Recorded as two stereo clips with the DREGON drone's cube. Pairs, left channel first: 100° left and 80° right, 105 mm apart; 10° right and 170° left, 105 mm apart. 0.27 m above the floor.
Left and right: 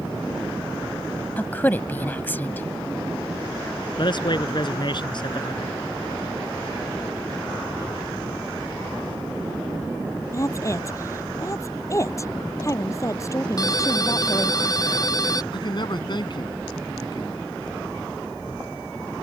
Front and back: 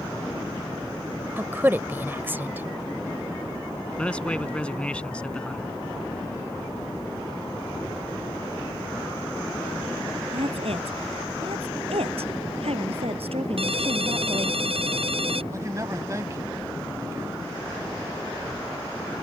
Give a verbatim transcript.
How could it be an accident? Let us wait with resignation, said the hunter. That's it. That's it, Tyrone said, stroking his chin thoughtfully. I can never thank you.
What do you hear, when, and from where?
1.4 s a woman speaking: 135° left
4.0 s a man speaking: 65° left
10.3 s a woman speaking: 160° left
13.6 s a ringtone: 150° left
15.5 s a man speaking: 120° left